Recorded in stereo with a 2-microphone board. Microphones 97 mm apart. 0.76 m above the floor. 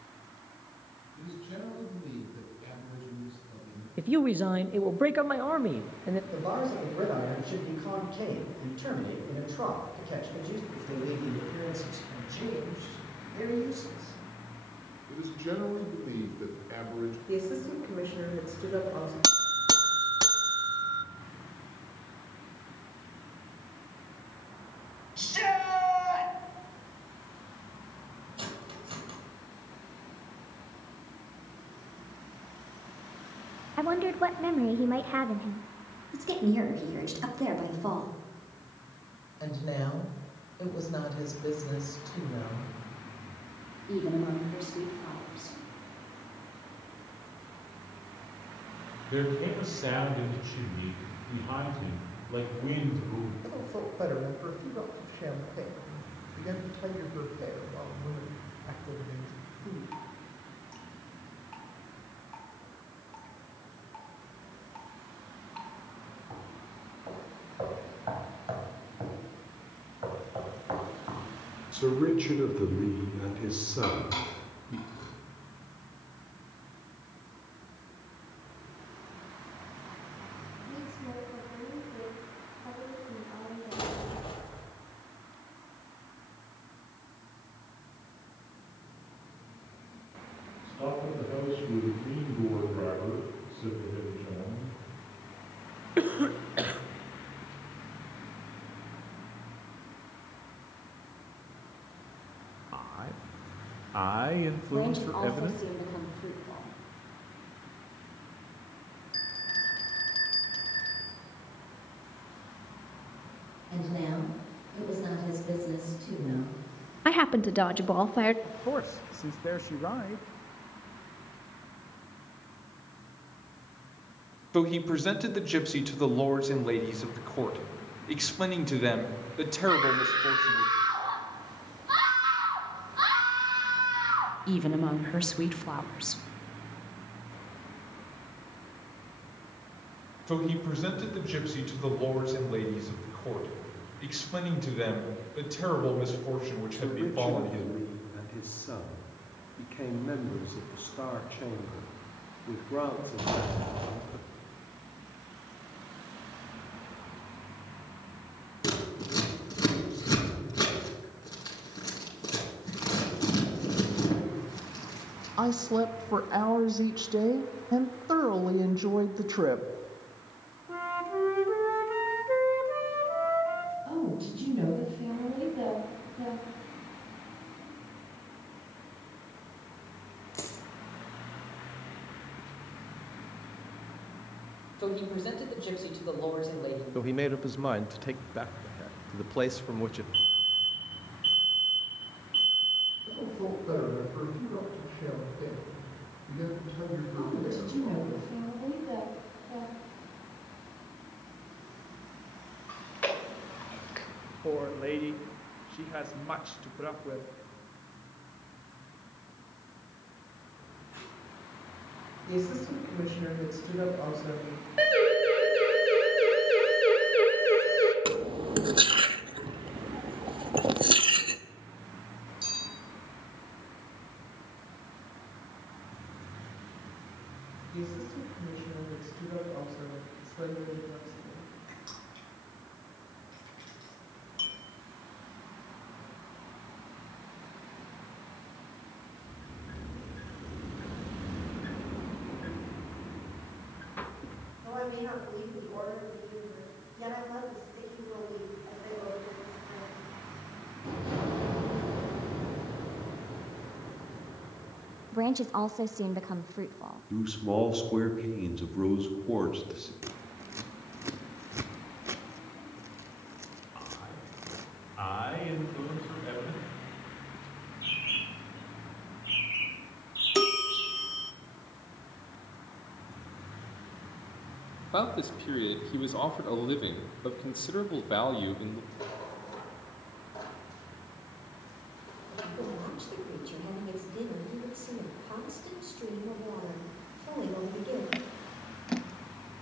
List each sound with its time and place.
1.1 s a man speaking: 80° right, 7.5 m
4.0 s a man speaking: 20° right (ahead or behind), 0.5 m
6.3 s a man speaking: 55° right (ahead or behind), 4 m
10.7 s a man speaking: 35° right (ahead or behind), 4.5 m
15.1 s a man speaking: 30° right (ahead or behind), 2.5 m
17.3 s a woman speaking: 30° right (ahead or behind), 2 m
19.2 s a buzzer: 45° right (ahead or behind), 0.6 m
25.2 s a shout: 10° left (ahead or behind), 3.5 m
28.4 s cutlery clinking: 75° right (ahead or behind), 3 m
33.8 s a woman speaking: 25° right (ahead or behind), 0.7 m
36.1 s a woman speaking: 35° right (ahead or behind), 2 m
39.4 s a woman speaking: 40° left (ahead or behind), 3.5 m
43.9 s a woman speaking: 35° left (ahead or behind), 2 m
49.1 s a man speaking: 45° right (ahead or behind), 3.5 m
53.4 s a man speaking: 35° right (ahead or behind), 2.5 m
59.9 s dripping: 10° left (ahead or behind), 3 m
66.3 s knocking: 75° right (ahead or behind), 2.5 m
71.7 s a man speaking: 15° right (ahead or behind), 1.9 m
73.8 s dishes clattering: 40° left (ahead or behind), 3.5 m
80.7 s a woman speaking: 5° right (ahead or behind), 6.5 m
83.7 s an explosion: 70° left (ahead or behind), 2.5 m
90.6 s a man speaking: 20° right (ahead or behind), 5.5 m
96.0 s a cough: 20° right (ahead or behind), 1.1 m
102.7 s a man speaking: 35° right (ahead or behind), 0.6 m
104.7 s a woman speaking: 55° left (ahead or behind), 2 m
109.1 s a bell: 75° left (ahead or behind), 2 m
113.7 s a woman speaking: 65° right (ahead or behind), 7.5 m
117.0 s a woman speaking: 15° left (ahead or behind), 0.6 m
118.4 s a man speaking: 35° left (ahead or behind), 0.6 m
124.5 s a man speaking: 5° left (ahead or behind), 1.4 m
129.7 s a scream: 50° right (ahead or behind), 1.4 m
134.5 s a woman speaking: 5° left (ahead or behind), 1.0 m
140.3 s a man speaking: 5° right (ahead or behind), 3 m
146.7 s a man speaking: 20° left (ahead or behind), 2.0 m
153.2 s an explosion: 70° right (ahead or behind), 2 m
158.6 s scissors: 45° left (ahead or behind), 3.5 m
165.4 s a woman speaking: 45° right (ahead or behind), 0.9 m
170.7 s a flute: 25° right (ahead or behind), 1.6 m
173.8 s a woman speaking: 70° right (ahead or behind), 5 m
180.3 s a dropped coin: 30° left (ahead or behind), 1.7 m
184.8 s a man speaking: 60° left (ahead or behind), 3 m
186.9 s a man speaking: centre (ahead or behind), 0.5 m
190.1 s a fire alarm: 10° right (ahead or behind), 5 m
193.1 s a man speaking: 50° right (ahead or behind), 7 m
197.2 s a woman speaking: 45° right (ahead or behind), 5 m
202.7 s chewing: 20° left (ahead or behind), 2.5 m
204.4 s a woman speaking: 10° right (ahead or behind), 1.0 m
210.9 s tape being pulled: 25° right (ahead or behind), 5.5 m
212.3 s a woman speaking: 40° right (ahead or behind), 4.5 m
214.8 s a siren: 15° right (ahead or behind), 3.5 m; by 217.9 s 45° left (ahead or behind), 1.4 m
218.1 s cutlery clinking: 65° right (ahead or behind), 0.5 m
222.4 s a bell: 70° right (ahead or behind), 8.5 m
227.7 s a woman speaking: 45° right (ahead or behind), 5 m
231.7 s crushing: 55° right (ahead or behind), 8 m
234.4 s a clink: 45° left (ahead or behind), 3.5 m
239.2 s a sliding door: 20° left (ahead or behind), 0.9 m
244.6 s a woman speaking: 40° right (ahead or behind), 6 m
250.8 s an explosion: 60° right (ahead or behind), 6 m
255.1 s a woman speaking: 40° right (ahead or behind), 0.6 m
257.1 s a man speaking: 5° right (ahead or behind), 1.4 m
260.0 s scissors: 30° right (ahead or behind), 0.7 m
263.8 s a man speaking: 15° left (ahead or behind), 3.5 m
267.8 s a bird: 35° right (ahead or behind), 5 m
270.4 s a bell: centre (ahead or behind), 0.9 m
274.9 s a man speaking: 65° left (ahead or behind), 1.1 m
278.9 s a rattle: 45° left (ahead or behind), 3.5 m
282.3 s a woman speaking: 75° right (ahead or behind), 3.5 m
288.1 s scissors: 10° left (ahead or behind), 0.6 m